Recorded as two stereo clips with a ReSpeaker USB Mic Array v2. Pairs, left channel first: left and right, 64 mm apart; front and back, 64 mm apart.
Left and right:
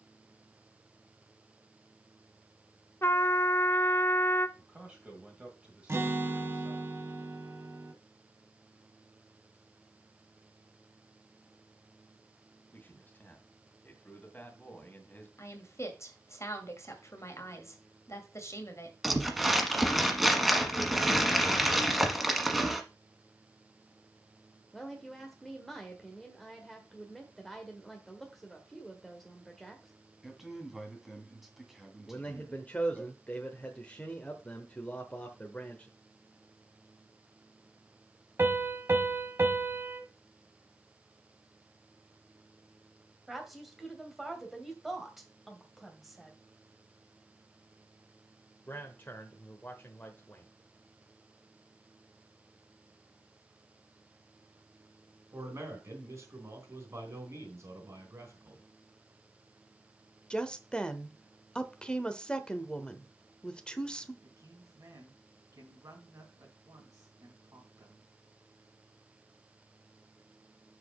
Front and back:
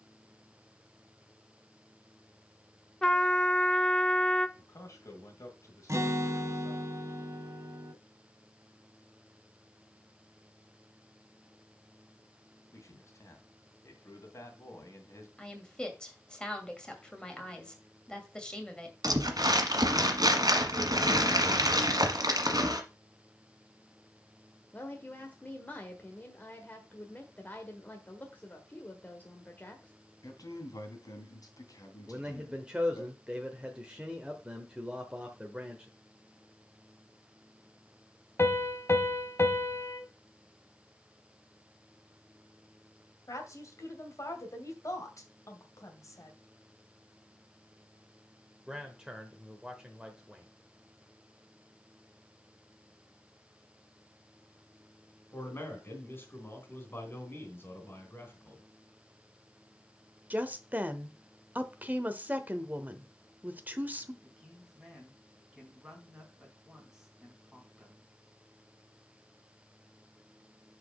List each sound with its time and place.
3.0 s a trumpet: 75° left, 0.5 m
4.6 s a man speaking: 25° right, 2 m
5.9 s a guitar: 140° right, 1.0 m
12.7 s a man speaking: 30° left, 2.5 m
15.4 s a woman speaking: 75° left, 2 m
19.0 s crumpling: straight behind, 1.4 m
24.7 s a woman speaking: 15° left, 1.4 m
30.2 s a man speaking: straight ahead, 2.5 m
32.1 s a man speaking: 125° left, 1.1 m
38.4 s a piano: 45° right, 1.3 m
43.3 s a woman speaking: straight ahead, 2 m
48.7 s a man speaking: 110° left, 1.1 m
55.3 s a man speaking: 50° right, 3.5 m
60.3 s a woman speaking: 150° left, 0.9 m
64.2 s a man speaking: 100° right, 3.5 m